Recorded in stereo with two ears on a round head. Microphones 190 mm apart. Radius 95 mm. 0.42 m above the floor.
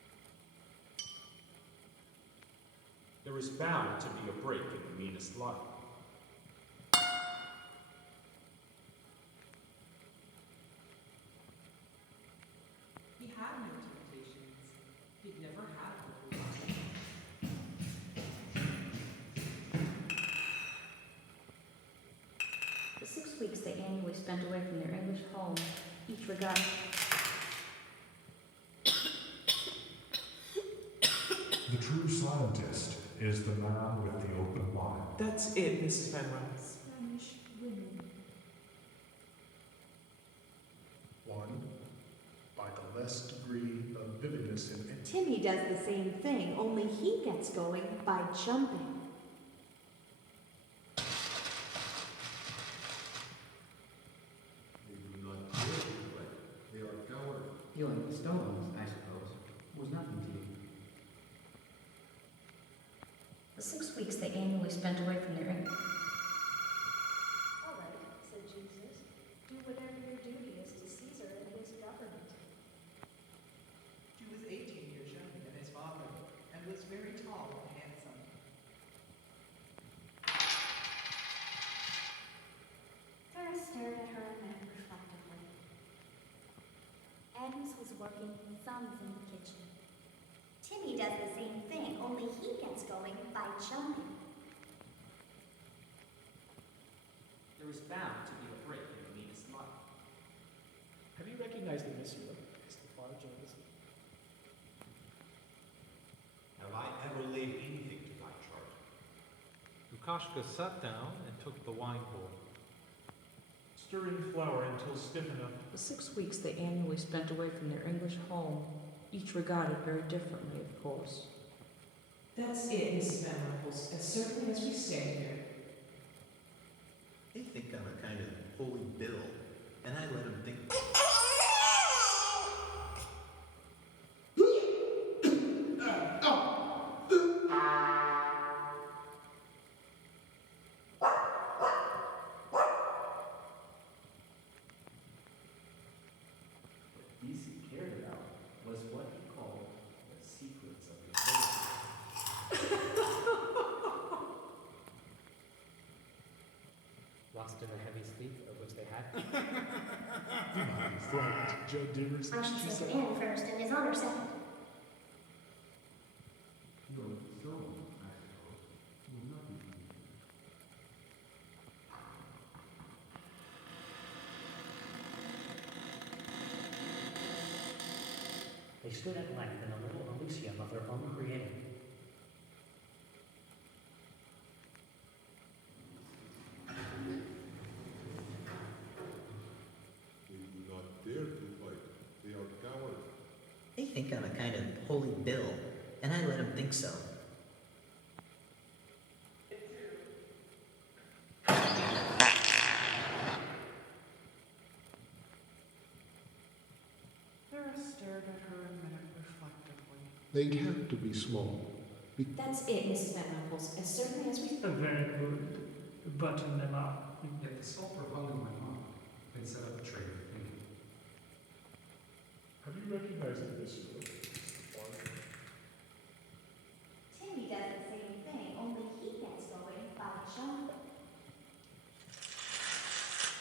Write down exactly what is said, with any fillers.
There is bound to be a break in the meanest line. He had no temptations. He'd never had one. The six weeks they annually spent away from their English home, each regard the true scientist is the man with the open mind. That's it, Missus Van Rice. Spanish women. One, by the less degree of vividness in it. Timmy does the same thing, only he gets going by jumping. They do not really play. They are coward. Healing the stones, I suppose, was nothing to you. The six weeks they annually spent away from their English. All right, said Jesus. Do whatever your duty is to Caesar and his government. He was eighteen years younger than his father, and was very tall and handsome. Sarah stared at her and reflectively. Agnes was working thumbs in the kitchen. Timmy does the same thing, only he gets going by jumping. There is bound to be a break in the meanest line. Have you recognized the Monsieur as the father journalist? Have I ever laid anything to my charge? Lukashka sat down and took the wine bowl. Stirring flour until stiff enough. The six weeks they annually spent away from their English home, each regarded very differently, of course. That's it, Missus Van Ripples, as certainly as we stand here. They think I'm a kind of holy bill, and I let them think... Lost in a heavy sleep, of which they had. Judd Divers. I should say in first, and his honor second. No, so, I suppose, will not be easy. They stood at length in a little Elysium of their own creating. They think I'm a kind of holy bill, and I let them think so. Sarah stared at her a minute reflectively. They'd have to be small. Be That's it, Missus Van Ripples, as certainly as we... Oh, very good. Button them up. Yet the sculptor hung in my mind and set up a trade of thinking. Have you recognized this? Timmy does the same thing, only he gets going by jumping.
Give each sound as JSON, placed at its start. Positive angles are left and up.
{"t": 1.0, "sound": "a bell", "side_deg": -45, "distance_m": 1.7}
{"t": 3.2, "sound": "a man speaking", "side_deg": -20, "distance_m": 1.5}
{"t": 6.9, "sound": "a guitar", "side_deg": -20, "distance_m": 0.8}
{"t": 13.2, "sound": "a woman speaking", "side_deg": 55, "distance_m": 2.5}
{"t": 16.3, "sound": "running footsteps", "side_deg": 50, "distance_m": 3.0}
{"t": 20.1, "sound": "a clink", "side_deg": 30, "distance_m": 0.8}
{"t": 23.0, "sound": "a woman speaking", "side_deg": 5, "distance_m": 0.9}
{"t": 25.6, "sound": "a crack", "side_deg": 0, "distance_m": 1.8}
{"t": 28.9, "sound": "a cough", "side_deg": 5, "distance_m": 0.9}
{"t": 31.7, "sound": "a man speaking", "side_deg": 45, "distance_m": 2.0}
{"t": 35.2, "sound": "a woman speaking", "side_deg": 10, "distance_m": 1.0}
{"t": 36.6, "sound": "a woman speaking", "side_deg": 55, "distance_m": 2.5}
{"t": 41.2, "sound": "a man speaking", "side_deg": -55, "distance_m": 1.4}
{"t": 45.0, "sound": "a woman speaking", "side_deg": -25, "distance_m": 0.8}
{"t": 51.0, "sound": "crumpling", "side_deg": -20, "distance_m": 0.9}
{"t": 54.8, "sound": "a man speaking", "side_deg": -25, "distance_m": 4.0}
{"t": 57.8, "sound": "a man speaking", "side_deg": 60, "distance_m": 1.7}
{"t": 63.6, "sound": "a woman speaking", "side_deg": 0, "distance_m": 3.0}
{"t": 65.7, "sound": "a phone ringing", "side_deg": -45, "distance_m": 1.8}
{"t": 67.6, "sound": "a woman speaking", "side_deg": 25, "distance_m": 2.0}
{"t": 74.2, "sound": "a woman speaking", "side_deg": -5, "distance_m": 3.5}
{"t": 80.2, "sound": "a dropped coin", "side_deg": 50, "distance_m": 1.2}
{"t": 83.3, "sound": "a woman speaking", "side_deg": 15, "distance_m": 2.5}
{"t": 87.3, "sound": "a woman speaking", "side_deg": -20, "distance_m": 1.1}
{"t": 90.6, "sound": "a woman speaking", "side_deg": -45, "distance_m": 1.6}
{"t": 97.6, "sound": "a man speaking", "side_deg": -25, "distance_m": 2.5}
{"t": 101.2, "sound": "a man speaking", "side_deg": -35, "distance_m": 1.1}
{"t": 106.6, "sound": "a man speaking", "side_deg": -35, "distance_m": 1.9}
{"t": 109.9, "sound": "a man speaking", "side_deg": -10, "distance_m": 0.8}
{"t": 113.8, "sound": "a man speaking", "side_deg": -30, "distance_m": 1.4}
{"t": 115.7, "sound": "a woman speaking", "side_deg": 20, "distance_m": 0.8}
{"t": 122.4, "sound": "a woman speaking", "side_deg": 45, "distance_m": 3.5}
{"t": 127.3, "sound": "a man speaking", "side_deg": 10, "distance_m": 1.3}
{"t": 130.7, "sound": "a baby crying", "side_deg": 10, "distance_m": 0.9}
{"t": 134.4, "sound": "a shout", "side_deg": 65, "distance_m": 4.0}
{"t": 137.5, "sound": "a trumpet", "side_deg": -15, "distance_m": 3.0}
{"t": 141.0, "sound": "a dog barking", "side_deg": 20, "distance_m": 3.5}
{"t": 146.9, "sound": "a man speaking", "side_deg": -35, "distance_m": 1.7}
{"t": 151.1, "sound": "chewing", "side_deg": 70, "distance_m": 1.7}
{"t": 152.5, "sound": "a giggle", "side_deg": 10, "distance_m": 1.4}
{"t": 157.3, "sound": "a man speaking", "side_deg": -30, "distance_m": 0.8}
{"t": 159.1, "sound": "laughter", "side_deg": 25, "distance_m": 0.9}
{"t": 160.5, "sound": "a man speaking", "side_deg": 20, "distance_m": 0.7}
{"t": 162.3, "sound": "a woman speaking", "side_deg": -45, "distance_m": 2.5}
{"t": 166.9, "sound": "a man speaking", "side_deg": 75, "distance_m": 3.5}
{"t": 171.9, "sound": "a cupboard door", "side_deg": -75, "distance_m": 1.2}
{"t": 178.8, "sound": "a man speaking", "side_deg": -20, "distance_m": 2.0}
{"t": 185.7, "sound": "a sliding door", "side_deg": -45, "distance_m": 1.9}
{"t": 190.3, "sound": "a man speaking", "side_deg": -35, "distance_m": 1.2}
{"t": 193.8, "sound": "a man speaking", "side_deg": 5, "distance_m": 1.2}
{"t": 199.5, "sound": "a door slam", "side_deg": -10, "distance_m": 1.4}
{"t": 201.5, "sound": "a bird", "side_deg": 5, "distance_m": 0.6}
{"t": 207.5, "sound": "a woman speaking", "side_deg": -20, "distance_m": 1.3}
{"t": 210.3, "sound": "a man speaking", "side_deg": 0, "distance_m": 0.9}
{"t": 212.4, "sound": "a woman speaking", "side_deg": 30, "distance_m": 1.3}
{"t": 214.6, "sound": "a woman speaking", "side_deg": 35, "distance_m": 1.7}
{"t": 217.4, "sound": "a man speaking", "side_deg": 75, "distance_m": 4.0}
{"t": 222.6, "sound": "a man speaking", "side_deg": 0, "distance_m": 1.7}
{"t": 224.0, "sound": "crushing", "side_deg": 0, "distance_m": 1.5}
{"t": 227.1, "sound": "a woman speaking", "side_deg": 20, "distance_m": 2.0}
{"t": 230.7, "sound": "crumpling", "side_deg": -60, "distance_m": 1.0}